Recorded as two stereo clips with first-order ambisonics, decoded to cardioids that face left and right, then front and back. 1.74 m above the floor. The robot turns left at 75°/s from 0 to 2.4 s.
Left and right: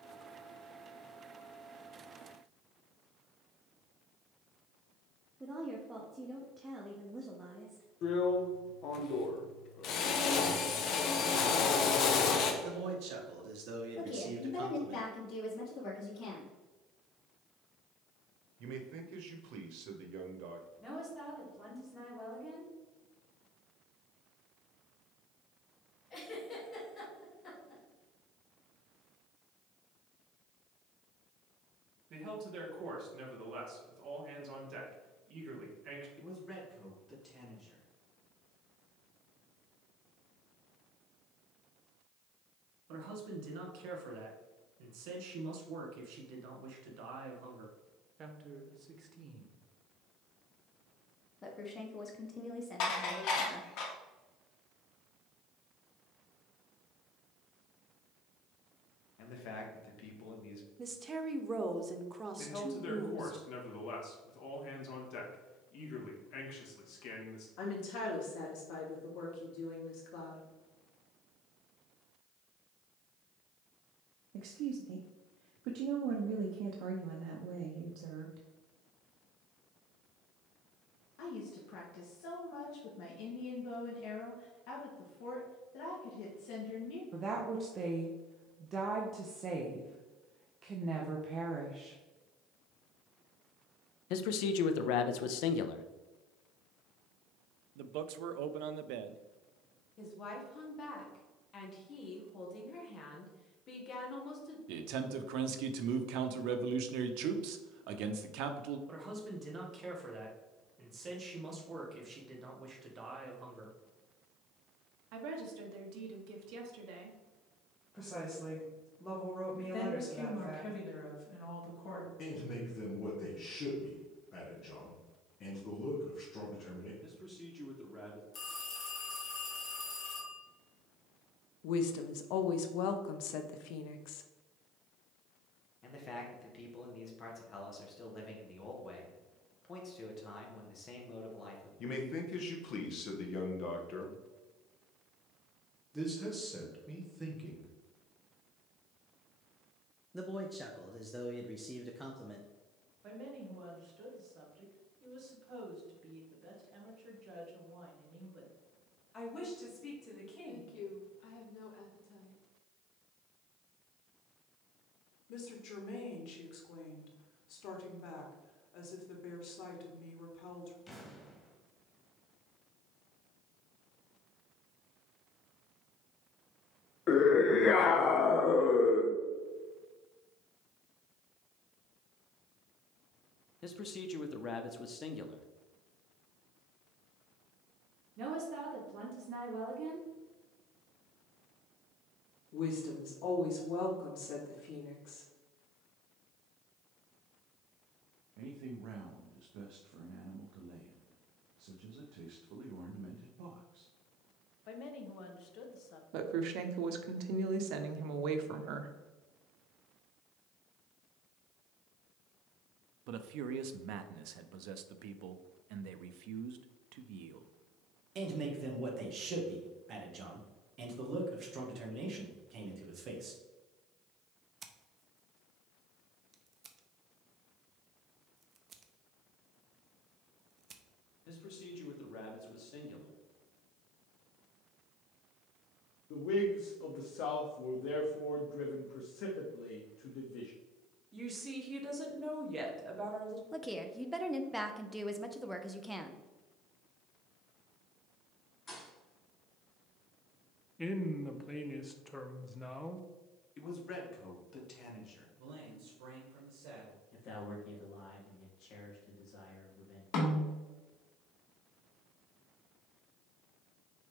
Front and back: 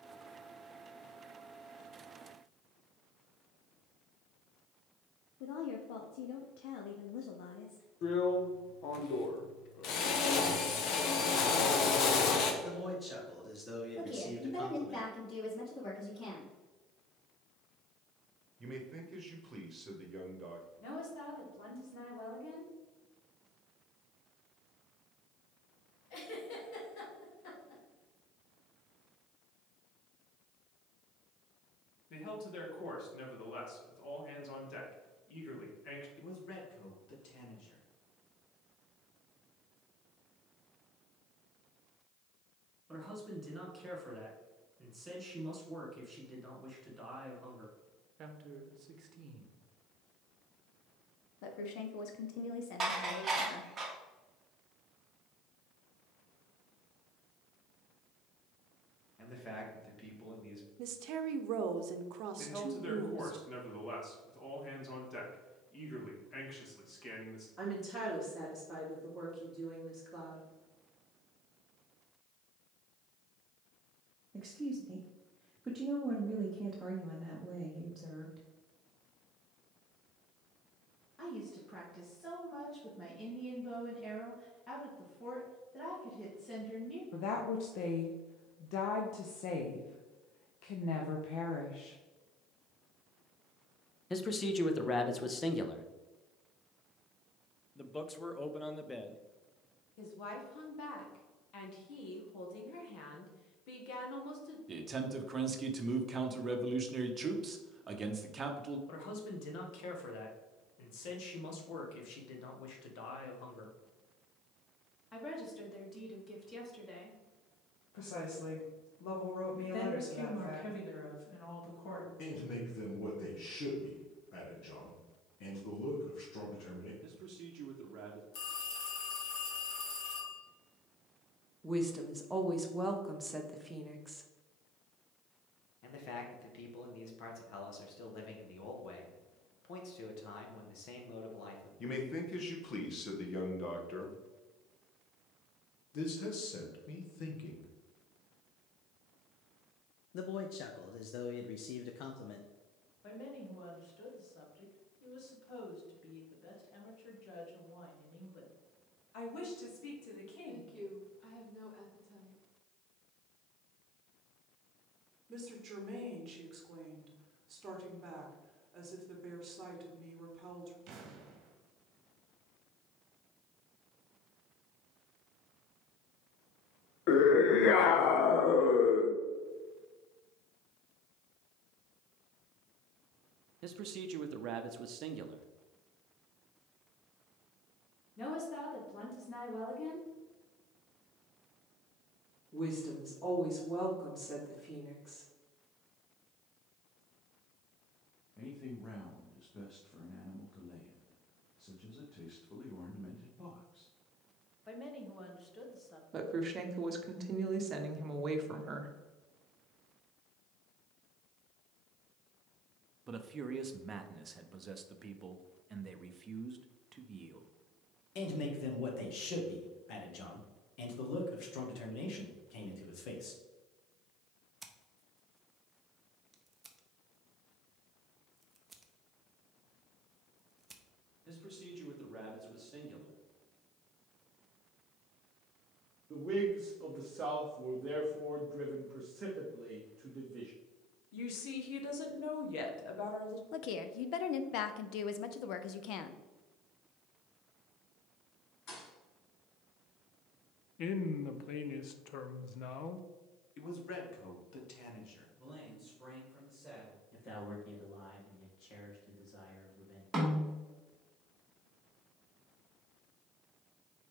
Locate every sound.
5.4 s a woman speaking: 10° right, 0.7 m
8.0 s a drill: 45° left, 0.7 m
12.6 s a man speaking: 75° right, 1.5 m
13.9 s a woman speaking: 55° left, 3 m
18.6 s a man speaking: 110° right, 1.2 m
20.8 s a woman speaking: 10° left, 3 m
26.1 s a giggle: 25° left, 2 m
32.1 s a man speaking: 40° right, 1.8 m
36.2 s a man speaking: 5° left, 2.5 m
42.9 s a man speaking: 100° right, 2 m
48.2 s a man speaking: 140° right, 0.9 m
51.4 s a woman speaking: 20° left, 0.8 m
52.8 s dishes clattering: 100° left, 1.7 m
59.2 s a man speaking: 75° left, 1.5 m
60.8 s a woman speaking: 160° right, 0.7 m
62.4 s a man speaking: 65° left, 1.7 m
67.6 s a woman speaking: 85° left, 2.5 m
74.3 s a woman speaking: 95° right, 0.8 m
81.2 s a woman speaking: 75° left, 1.4 m
87.1 s a woman speaking: 25° right, 0.7 m
94.1 s a man speaking: 70° left, 0.6 m
97.8 s a man speaking: 80° right, 0.5 m
100.0 s a woman speaking: 30° left, 1.5 m
104.7 s a man speaking: 110° right, 0.8 m
108.9 s a man speaking: 20° right, 1.4 m
115.1 s a woman speaking: 70° right, 1.6 m
117.9 s a woman speaking: straight ahead, 1.6 m
119.7 s a woman speaking: 40° left, 2.5 m
122.2 s a man speaking: 35° left, 1.8 m
127.0 s a man speaking: 175° left, 0.8 m
128.3 s a phone ringing: 30° left, 1.8 m
131.6 s a woman speaking: 95° left, 0.7 m
135.8 s a man speaking: 25° left, 1.5 m
141.8 s a man speaking: 50° left, 1.1 m
145.9 s a man speaking: straight ahead, 1.3 m
150.1 s a man speaking: straight ahead, 0.6 m
153.0 s a woman speaking: 35° right, 1.8 m
159.1 s a woman speaking: 25° left, 2 m
160.5 s a woman speaking: 75° left, 1.8 m
165.3 s a woman speaking: 115° left, 1.6 m
170.9 s an explosion: 165° left, 1.2 m
177.1 s a scream: 35° left, 0.6 m
183.6 s a man speaking: 150° left, 0.6 m
188.2 s a woman speaking: 50° right, 2.5 m
192.5 s a woman speaking: 75° left, 2.5 m
198.4 s a man speaking: 65° right, 0.8 m
204.7 s a woman speaking: 75° left, 1.0 m
206.1 s a woman speaking: 120° right, 0.8 m
213.1 s a man speaking: 110° right, 0.5 m
218.2 s a man speaking: 35° right, 1.4 m
224.6 s scissors: 110° right, 0.5 m
231.3 s a man speaking: 100° left, 1.6 m
236.1 s a man speaking: 110° left, 1.0 m
241.1 s a woman speaking: 15° right, 1.1 m
243.5 s a woman speaking: straight ahead, 0.5 m
248.7 s a thud: 20° left, 3 m
250.8 s a woman speaking: 10° left, 0.6 m
253.6 s a man speaking: 30° left, 1.4 m
255.4 s a man speaking: 90° right, 1.9 m
257.1 s a man speaking: 50° left, 2.5 m
260.1 s a snare drum: 105° left, 2.5 m